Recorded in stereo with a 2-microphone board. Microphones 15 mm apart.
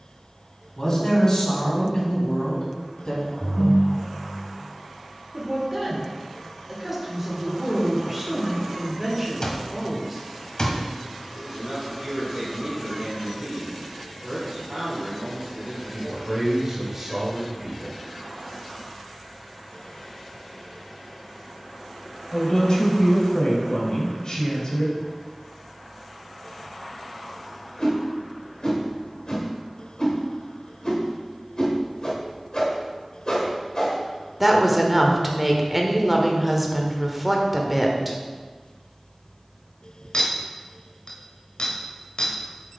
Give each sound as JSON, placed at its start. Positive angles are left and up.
{"t": 0.8, "sound": "a woman speaking", "side_deg": 40, "distance_m": 2.5}
{"t": 3.4, "sound": "a ringtone", "side_deg": -35, "distance_m": 2.0}
{"t": 5.3, "sound": "a woman speaking", "side_deg": -20, "distance_m": 1.4}
{"t": 9.4, "sound": "an alarm clock", "side_deg": 55, "distance_m": 1.0}
{"t": 11.3, "sound": "a man speaking", "side_deg": -40, "distance_m": 3.0}
{"t": 15.9, "sound": "a man speaking", "side_deg": -25, "distance_m": 1.5}
{"t": 22.3, "sound": "a woman speaking", "side_deg": 55, "distance_m": 2.5}
{"t": 27.8, "sound": "a whoosh", "side_deg": 45, "distance_m": 1.8}
{"t": 34.4, "sound": "a woman speaking", "side_deg": -10, "distance_m": 0.9}
{"t": 40.1, "sound": "a clink", "side_deg": 60, "distance_m": 1.1}